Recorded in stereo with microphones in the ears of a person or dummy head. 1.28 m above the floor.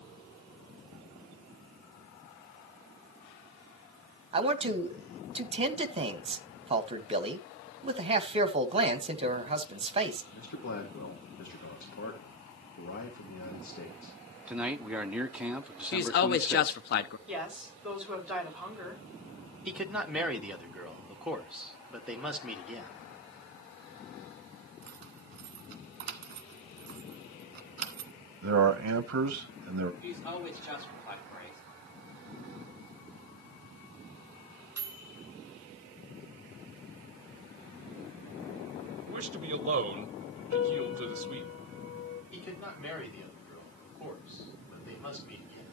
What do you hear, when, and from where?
4.3 s a man speaking: 30° right (ahead or behind), 1.5 m
10.3 s a man speaking: 65° left (ahead or behind), 2 m
14.5 s a man speaking: 5° right (ahead or behind), 0.6 m
15.9 s a woman speaking: 55° left (ahead or behind), 0.7 m
17.3 s a woman speaking: 5° right (ahead or behind), 4 m
19.7 s a man speaking: centre (ahead or behind), 1.5 m
24.8 s keys jangling: 50° right (ahead or behind), 1.1 m
28.4 s a man speaking: 55° right (ahead or behind), 0.8 m
30.0 s a woman speaking: 15° left (ahead or behind), 9 m
34.8 s a microwave: 20° right (ahead or behind), 2 m
39.1 s a man speaking: 40° right (ahead or behind), 0.9 m
40.5 s a piano: 75° left (ahead or behind), 3 m
42.3 s a man speaking: 10° left (ahead or behind), 5.5 m